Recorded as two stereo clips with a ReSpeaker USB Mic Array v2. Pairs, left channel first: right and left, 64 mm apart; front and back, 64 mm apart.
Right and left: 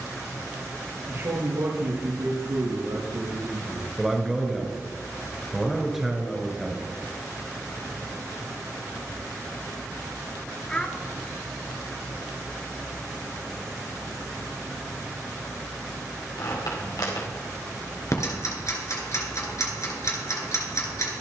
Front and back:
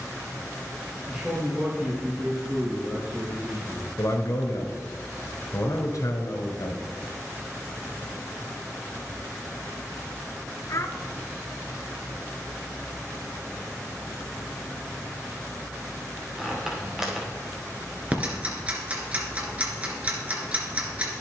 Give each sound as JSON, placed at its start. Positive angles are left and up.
{"t": 1.1, "sound": "a man speaking", "azimuth_deg": 105, "distance_m": 5.5}
{"t": 4.0, "sound": "a man speaking", "azimuth_deg": 0, "distance_m": 2.5}
{"t": 10.7, "sound": "a child speaking", "azimuth_deg": -20, "distance_m": 1.4}
{"t": 16.4, "sound": "a squeak", "azimuth_deg": -100, "distance_m": 4.5}
{"t": 18.1, "sound": "ticking", "azimuth_deg": -115, "distance_m": 3.0}